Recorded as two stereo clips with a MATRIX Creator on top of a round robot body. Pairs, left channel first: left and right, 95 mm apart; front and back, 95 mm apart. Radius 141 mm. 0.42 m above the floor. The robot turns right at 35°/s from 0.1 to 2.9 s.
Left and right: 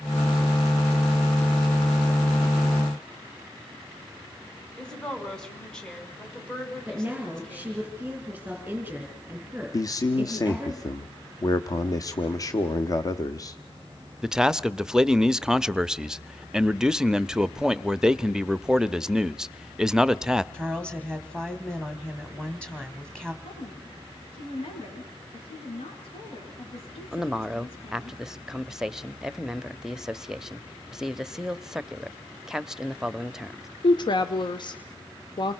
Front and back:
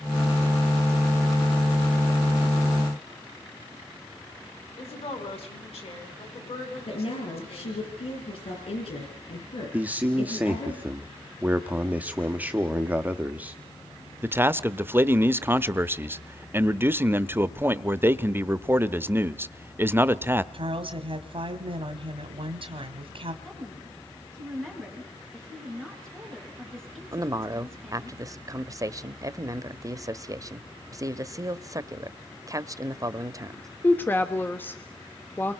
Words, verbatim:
Isabel rose from her chair like a bird with. But now she would feel herself injured and hurt. He soon sank with them, whereupon they swam ashore and got others. The task of deflating these controversies and reducing them to a point where they can be reported as news is not a task. Charles had had five men on him at one time with Cap. On the morrow, after this conversation, every member of the association received a sealed circular couched in the following terms. Two travelers, walking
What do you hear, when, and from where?
4.8 s a woman speaking: 5° left, 4.5 m
6.9 s a woman speaking: 20° right, 5.5 m
9.7 s a man speaking: 115° left, 1.2 m
14.2 s a man speaking: 165° right, 0.9 m
20.5 s a woman speaking: 170° left, 1.7 m
23.4 s a woman speaking: 85° left, 9 m
27.1 s a man speaking: 170° right, 1.0 m
33.8 s a woman speaking: 65° left, 1.3 m